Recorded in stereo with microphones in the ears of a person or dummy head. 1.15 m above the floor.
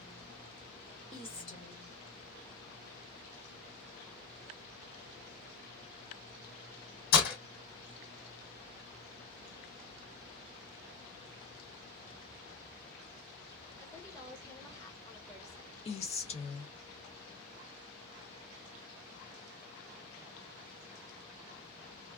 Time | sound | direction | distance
1.1 | a woman speaking | 30° left (ahead or behind) | 1.0 m
7.1 | breaking glass | 55° left (ahead or behind) | 1.9 m
13.8 | a woman speaking | 20° left (ahead or behind) | 0.8 m
15.8 | a woman speaking | 30° left (ahead or behind) | 0.6 m